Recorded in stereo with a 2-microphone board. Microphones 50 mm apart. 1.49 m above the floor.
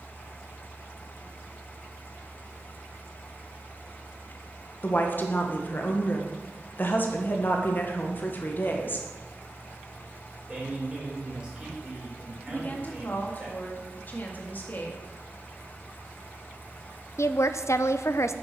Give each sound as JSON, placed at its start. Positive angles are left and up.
{"t": 4.8, "sound": "a woman speaking", "side_deg": 40, "distance_m": 1.6}
{"t": 10.5, "sound": "a man speaking", "side_deg": -20, "distance_m": 4.5}
{"t": 12.5, "sound": "a woman speaking", "side_deg": 40, "distance_m": 2.0}
{"t": 17.2, "sound": "a woman speaking", "side_deg": 70, "distance_m": 0.6}